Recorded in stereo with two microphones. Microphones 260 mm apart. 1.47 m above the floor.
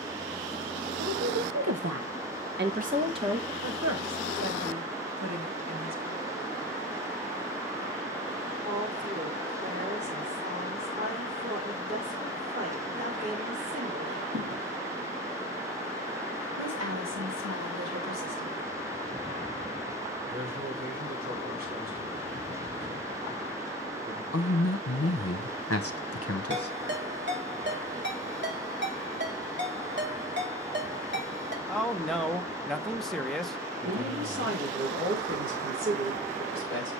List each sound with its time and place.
1.0 s a woman speaking: 85° right, 1.8 m; by 3.5 s 10° right (ahead or behind), 1.6 m
3.6 s a woman speaking: 75° right (ahead or behind), 2 m
8.7 s a woman speaking: 30° right (ahead or behind), 5.5 m
14.3 s a thud: 60° right (ahead or behind), 3 m
16.6 s a woman speaking: 80° right, 4.5 m
20.3 s a man speaking: 35° right (ahead or behind), 6 m
24.3 s a man speaking: 60° left (ahead or behind), 1.0 m
26.5 s a ringtone: 45° right (ahead or behind), 2.5 m
31.6 s a man speaking: centre (ahead or behind), 0.9 m
33.8 s a woman speaking: 50° right (ahead or behind), 4.5 m